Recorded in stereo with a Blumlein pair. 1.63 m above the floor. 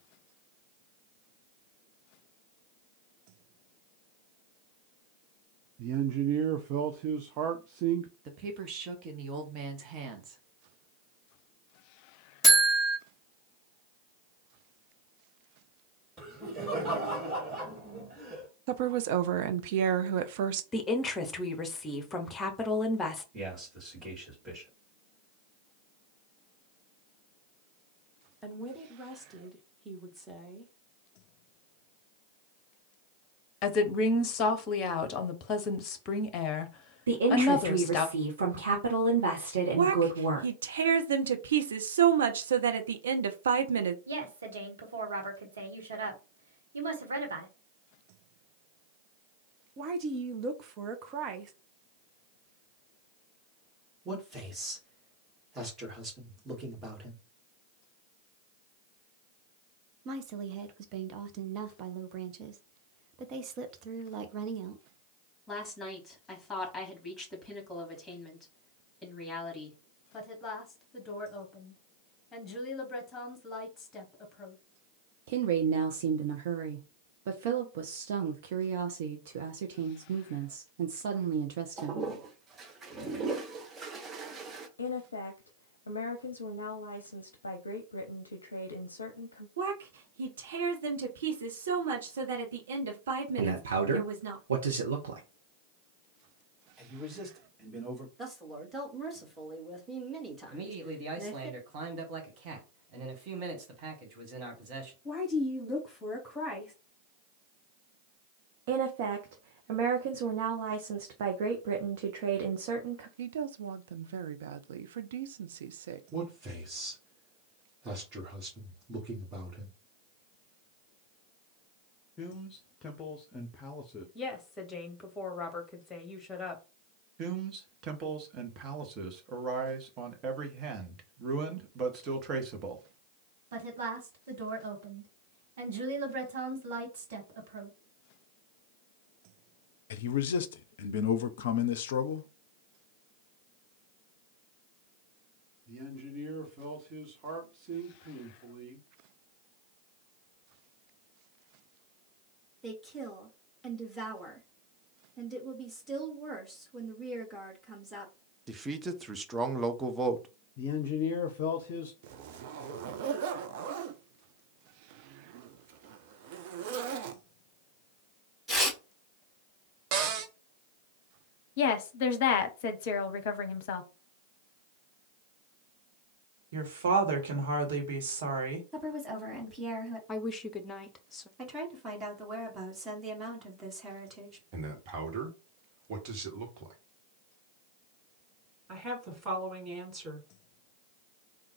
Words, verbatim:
The engineer felt his heart sink. The paper shook in the old man's hands. Supper was over, and Pierre, who at first... The interest we receive from capital invest... Yes, the sagacious bishop. And when it rested, he would say... As it rings softly out on the pleasant spring air, the interest we stuff. receive from capital invested in Whack. good work. He tears them to pieces so much so that at the end of five minutes... Yes, said Jane, before Robert could say, you shut up. You must have read about it. Why do you look for a Christ? What face? Asked her husband, looking about him. My silly head was banged often enough by low branches, but they slipped through like running out. Last night, I thought I had reached the pinnacle of attainment. In reality. But at last, the door opened, and Julie Le Breton's light step approached. Kinraid now seemed in a hurry, but Philip was stung with curiosity to ascertain his movements and suddenly addressed him. In effect, Americans were now licensed by Great Britain to trade in certain... Whack! He tears them to pieces so much so that at the end of five minutes... And that powder? There was not... What does it look like? Have you resisted and been over... Thus the Lord dealt mercifully with me many times. Immediately the Icelander climbed up like a cat, and in a few minutes the package was in our possession. Why do you look for a Christ? In effect, Americans were now licensed by Great Britain to trade in certain... He does want them very badly, for decency's sake. What face? Asked her husband, looking about him. Tombs, temples, and palaces. Yes, said Jane, before Robert could say, you shut up. Tombs, temples, and palaces arise on every hand, ruined but still traceable. But at last the door opened, and Julie Le Breton's light step approached. Had he resisted and been overcome in this struggle? The engineer felt his heart sink painfully. They kill and devour, and it will be still worse when the rear guard comes up. Defeated through strong local vote. The engineer felt his... Yes, there's that, said Cyril, recovering himself. Your father can hardly be sorry. Supper was over, and Pierre, who... I wish you good night, sir. I tried to find out the whereabouts and the amount of this heritage. And that powder? What does it look like? I have the following answer.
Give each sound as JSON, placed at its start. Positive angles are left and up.
{"t": 5.8, "sound": "a man speaking", "azimuth_deg": -40, "distance_m": 0.6}
{"t": 8.2, "sound": "a woman speaking", "azimuth_deg": -35, "distance_m": 1.0}
{"t": 12.4, "sound": "a buzzer", "azimuth_deg": 5, "distance_m": 2.0}
{"t": 16.2, "sound": "laughter", "azimuth_deg": -15, "distance_m": 2.5}
{"t": 18.7, "sound": "a woman speaking", "azimuth_deg": -50, "distance_m": 0.6}
{"t": 20.7, "sound": "a woman speaking", "azimuth_deg": 20, "distance_m": 1.0}
{"t": 23.3, "sound": "a man speaking", "azimuth_deg": -20, "distance_m": 2.5}
{"t": 28.4, "sound": "a woman speaking", "azimuth_deg": -5, "distance_m": 1.5}
{"t": 33.6, "sound": "a woman speaking", "azimuth_deg": 35, "distance_m": 0.9}
{"t": 37.1, "sound": "a woman speaking", "azimuth_deg": -65, "distance_m": 1.0}
{"t": 39.8, "sound": "a woman speaking", "azimuth_deg": -65, "distance_m": 0.7}
{"t": 44.1, "sound": "a woman speaking", "azimuth_deg": -70, "distance_m": 1.3}
{"t": 49.8, "sound": "a woman speaking", "azimuth_deg": -35, "distance_m": 0.9}
{"t": 54.0, "sound": "a man speaking", "azimuth_deg": -20, "distance_m": 2.0}
{"t": 60.0, "sound": "a woman speaking", "azimuth_deg": -35, "distance_m": 0.9}
{"t": 65.5, "sound": "a woman speaking", "azimuth_deg": 15, "distance_m": 2.0}
{"t": 70.1, "sound": "a woman speaking", "azimuth_deg": 20, "distance_m": 1.6}
{"t": 75.3, "sound": "a woman speaking", "azimuth_deg": -55, "distance_m": 0.7}
{"t": 81.8, "sound": "a toilet flushing", "azimuth_deg": -20, "distance_m": 0.9}
{"t": 84.8, "sound": "a woman speaking", "azimuth_deg": 70, "distance_m": 0.6}
{"t": 89.6, "sound": "a woman speaking", "azimuth_deg": -65, "distance_m": 0.9}
{"t": 93.4, "sound": "a man speaking", "azimuth_deg": -70, "distance_m": 0.8}
{"t": 96.8, "sound": "a man speaking", "azimuth_deg": -20, "distance_m": 2.0}
{"t": 98.2, "sound": "a man speaking", "azimuth_deg": -5, "distance_m": 2.0}
{"t": 100.5, "sound": "a man speaking", "azimuth_deg": -40, "distance_m": 1.9}
{"t": 105.0, "sound": "a woman speaking", "azimuth_deg": 20, "distance_m": 1.5}
{"t": 108.7, "sound": "a woman speaking", "azimuth_deg": -50, "distance_m": 0.8}
{"t": 113.2, "sound": "a woman speaking", "azimuth_deg": -60, "distance_m": 0.5}
{"t": 116.1, "sound": "a man speaking", "azimuth_deg": -25, "distance_m": 1.8}
{"t": 122.2, "sound": "a man speaking", "azimuth_deg": 25, "distance_m": 0.8}
{"t": 124.2, "sound": "a woman speaking", "azimuth_deg": 15, "distance_m": 1.5}
{"t": 127.2, "sound": "a man speaking", "azimuth_deg": -30, "distance_m": 1.2}
{"t": 133.5, "sound": "a woman speaking", "azimuth_deg": -55, "distance_m": 1.6}
{"t": 139.9, "sound": "a man speaking", "azimuth_deg": 60, "distance_m": 0.5}
{"t": 145.7, "sound": "a man speaking", "azimuth_deg": -35, "distance_m": 1.6}
{"t": 152.6, "sound": "a woman speaking", "azimuth_deg": -5, "distance_m": 2.0}
{"t": 158.5, "sound": "a man speaking", "azimuth_deg": -15, "distance_m": 0.7}
{"t": 160.6, "sound": "a man speaking", "azimuth_deg": 45, "distance_m": 0.7}
{"t": 162.0, "sound": "a zipper", "azimuth_deg": -50, "distance_m": 0.5}
{"t": 168.5, "sound": "tearing paper", "azimuth_deg": -5, "distance_m": 2.0}
{"t": 169.9, "sound": "a cupboard door", "azimuth_deg": -35, "distance_m": 0.8}
{"t": 171.6, "sound": "a woman speaking", "azimuth_deg": 50, "distance_m": 0.8}
{"t": 176.5, "sound": "a woman speaking", "azimuth_deg": -60, "distance_m": 1.3}
{"t": 178.7, "sound": "a woman speaking", "azimuth_deg": -25, "distance_m": 2.5}
{"t": 180.1, "sound": "a woman speaking", "azimuth_deg": 20, "distance_m": 0.8}
{"t": 181.4, "sound": "a woman speaking", "azimuth_deg": -20, "distance_m": 1.9}
{"t": 184.5, "sound": "a man speaking", "azimuth_deg": -45, "distance_m": 1.4}
{"t": 188.7, "sound": "a woman speaking", "azimuth_deg": -25, "distance_m": 2.5}